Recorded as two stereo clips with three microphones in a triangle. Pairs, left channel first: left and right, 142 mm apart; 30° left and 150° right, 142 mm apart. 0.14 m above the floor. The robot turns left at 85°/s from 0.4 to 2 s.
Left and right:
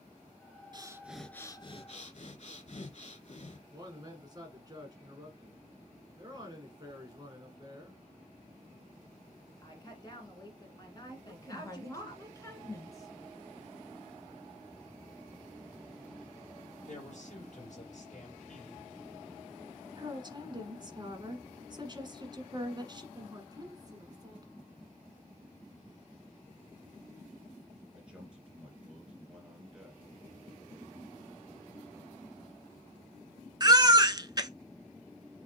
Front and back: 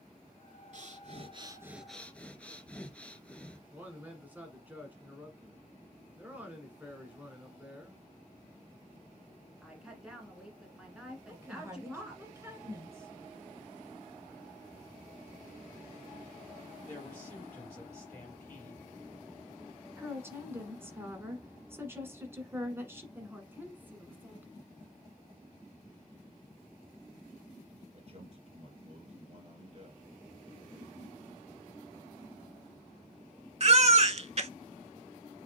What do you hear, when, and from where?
0.7 s breathing: 140° right, 0.7 m; by 3.6 s 110° left, 0.7 m
3.7 s a man speaking: 85° right, 1.2 m
9.6 s a woman speaking: 130° left, 1.9 m
11.3 s a woman speaking: 150° left, 1.9 m
16.9 s a man speaking: 90° left, 3 m
20.0 s a woman speaking: 90° right, 1.3 m
23.1 s a woman speaking: 90° right, 1.2 m
27.9 s a man speaking: 170° right, 2 m
33.6 s a baby crying: 140° right, 0.6 m